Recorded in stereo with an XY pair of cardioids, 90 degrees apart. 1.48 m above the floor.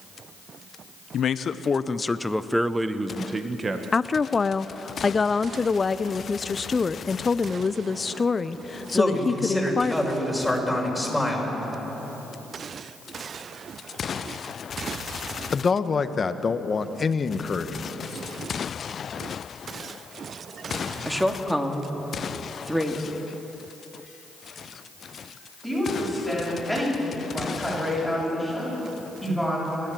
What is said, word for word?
He may set forth in search of a fair lady who has been taken captive. After a while, I got onto the wagon with Mister Stewart and told him Elizabeth's story so Logan that he could considered inquire. The other with a sardonic smile. A dog like that don't want any encouragement. A short poem. Three. Do you understand anything about Tyree Evolution, Yvonne?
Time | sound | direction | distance
1.1 | a man speaking | 65° left | 1.1 m
3.9 | a woman speaking | 35° left | 0.5 m
8.9 | a man speaking | straight ahead | 5.5 m
15.5 | a man speaking | 40° left | 1.2 m
21.1 | a woman speaking | 5° right | 2.5 m
25.6 | a woman speaking | 5° right | 8.5 m